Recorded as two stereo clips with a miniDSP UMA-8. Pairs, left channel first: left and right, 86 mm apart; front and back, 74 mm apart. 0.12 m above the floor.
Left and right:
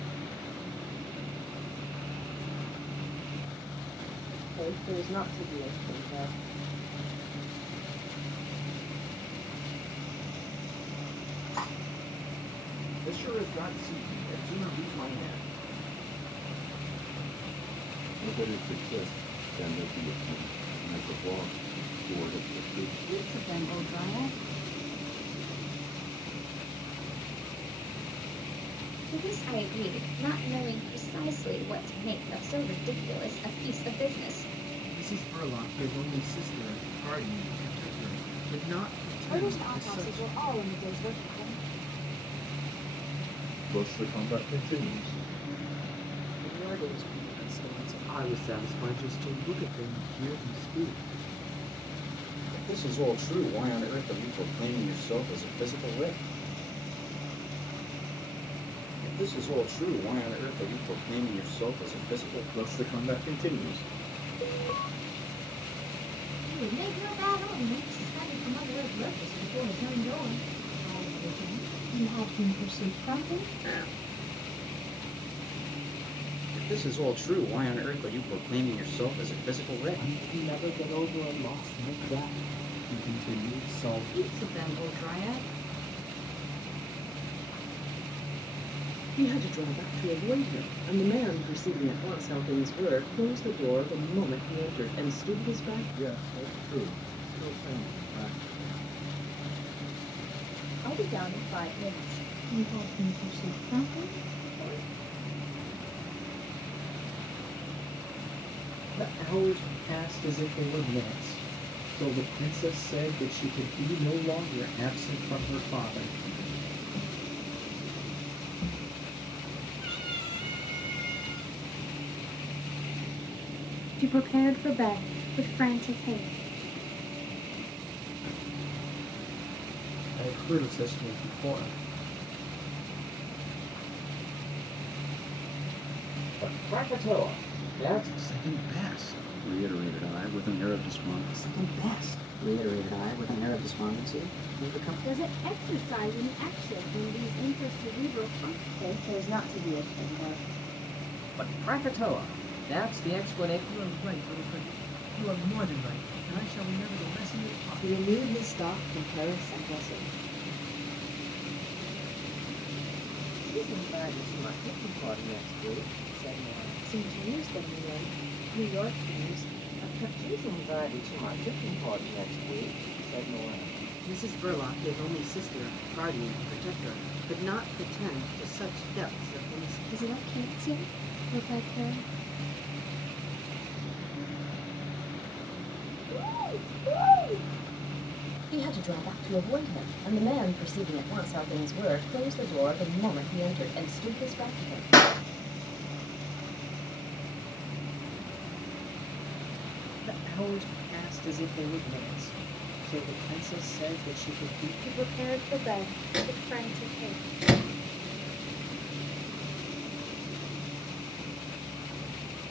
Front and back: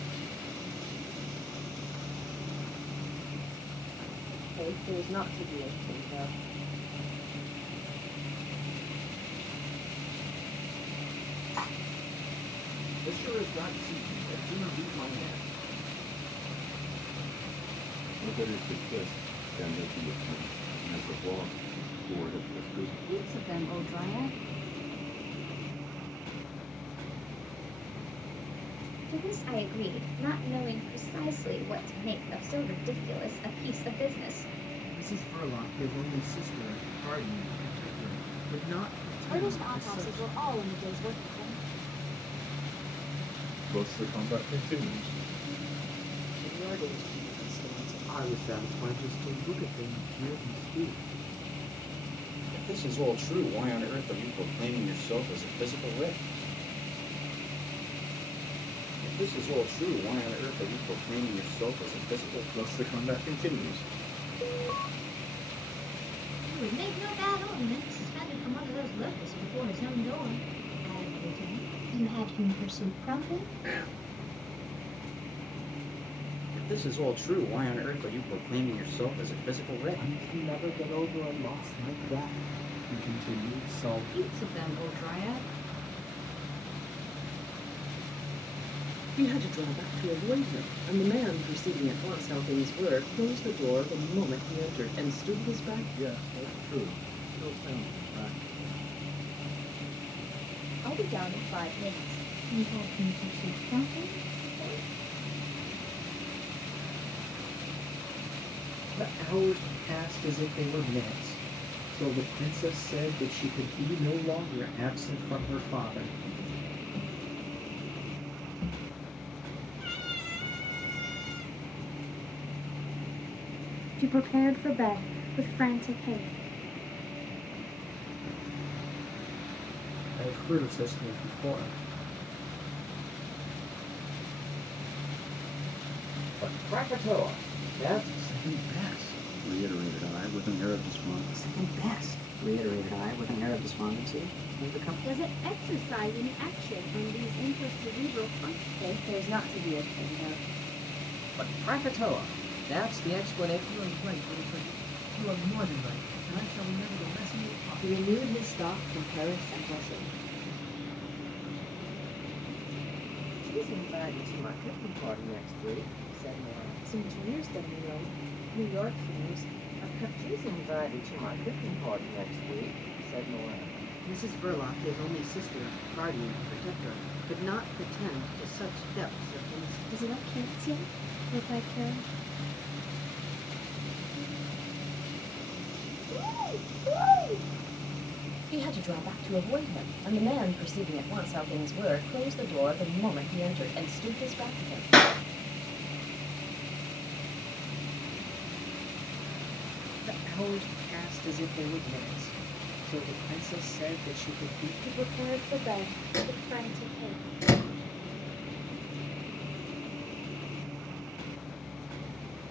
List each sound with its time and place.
4.6 s a woman speaking: 55° left, 3.5 m
11.5 s cutlery clinking: 55° left, 3.5 m
13.0 s a man speaking: 45° left, 3 m
18.2 s a man speaking: 55° left, 4 m
23.1 s a woman speaking: 55° left, 4.5 m
29.1 s a woman speaking: 55° left, 2.5 m
34.9 s a man speaking: 20° right, 1.3 m
39.2 s a woman speaking: 60° left, 5.5 m
43.7 s a man speaking: 95° left, 2.5 m
46.4 s a man speaking: 70° left, 4 m
48.1 s a woman speaking: straight ahead, 1.1 m
52.5 s a man speaking: 90° left, 2.5 m
59.0 s a man speaking: 45° left, 3 m
62.5 s a man speaking: 95° left, 2.5 m
64.4 s an alarm: 85° left, 3 m
66.5 s a woman speaking: 85° right, 1.8 m
71.9 s a woman speaking: 90° left, 3 m
73.6 s whispering: 90° left, 2 m
76.5 s a man speaking: 25° left, 1.3 m
79.9 s a man speaking: 65° left, 3.5 m
84.1 s a woman speaking: 45° right, 1.5 m
89.2 s a woman speaking: 95° left, 2 m
96.0 s a man speaking: 120° left, 1.5 m
100.8 s a woman speaking: 75° left, 3.5 m
102.5 s a woman speaking: 55° left, 2 m
109.0 s a man speaking: 95° left, 2 m
115.4 s footsteps: 60° left, 0.9 m; by 118.8 s 80° left, 4 m
119.8 s a cat meowing: 80° left, 3 m
124.0 s a woman speaking: 50° left, 1.4 m
130.1 s a man speaking: 55° left, 5 m
136.4 s a man speaking: 60° left, 2.5 m
138.2 s a man speaking: 170° right, 1.1 m
141.3 s a man speaking: 70° left, 5.5 m
145.0 s a woman speaking: 80° left, 4 m
148.8 s a woman speaking: 55° left, 4 m
151.4 s a man speaking: 70° left, 1.2 m
153.7 s a man speaking: 170° left, 1.5 m
157.8 s a man speaking: 65° left, 2 m
163.4 s a woman speaking: 50° left, 4.5 m
166.8 s a woman speaking: 75° left, 2.5 m
170.2 s a woman speaking: 65° left, 5.5 m
174.1 s a man speaking: 30° right, 1.2 m
179.9 s a woman speaking: 70° left, 3 m
186.1 s a bird: 80° left, 1.7 m
188.5 s a woman speaking: 80° left, 3.5 m
194.9 s a clap: 75° left, 1.4 m
200.0 s a man speaking: 75° left, 1.9 m
204.8 s a woman speaking: straight behind, 1.8 m
206.1 s a microwave: 15° right, 1.2 m